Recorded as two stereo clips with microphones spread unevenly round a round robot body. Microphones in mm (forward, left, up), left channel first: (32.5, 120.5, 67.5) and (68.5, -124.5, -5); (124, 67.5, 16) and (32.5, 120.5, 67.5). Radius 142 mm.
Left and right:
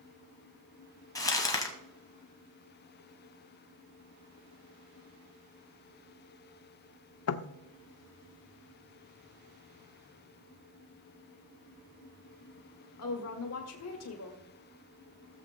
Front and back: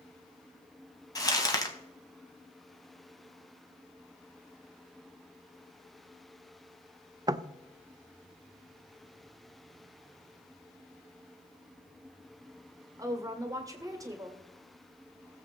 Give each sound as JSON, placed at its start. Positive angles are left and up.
{"t": 1.1, "sound": "crumpling", "azimuth_deg": 20, "distance_m": 2.0}
{"t": 7.3, "sound": "knocking", "azimuth_deg": 75, "distance_m": 0.7}
{"t": 13.0, "sound": "a woman speaking", "azimuth_deg": 75, "distance_m": 1.6}